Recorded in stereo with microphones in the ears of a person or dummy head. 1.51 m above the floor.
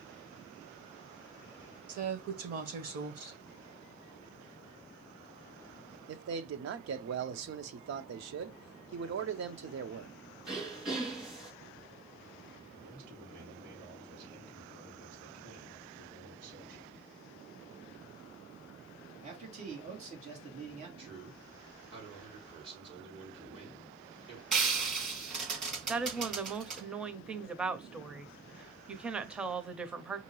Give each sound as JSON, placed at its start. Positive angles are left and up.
{"t": 1.9, "sound": "a woman speaking", "side_deg": -50, "distance_m": 0.9}
{"t": 6.1, "sound": "a man speaking", "side_deg": -65, "distance_m": 0.7}
{"t": 10.4, "sound": "throat clearing", "side_deg": -10, "distance_m": 2.0}
{"t": 12.7, "sound": "a man speaking", "side_deg": -60, "distance_m": 2.0}
{"t": 19.2, "sound": "a man speaking", "side_deg": -50, "distance_m": 2.5}
{"t": 21.0, "sound": "a man speaking", "side_deg": -40, "distance_m": 4.5}
{"t": 24.5, "sound": "frying", "side_deg": -10, "distance_m": 4.0}
{"t": 25.9, "sound": "a woman speaking", "side_deg": -5, "distance_m": 0.6}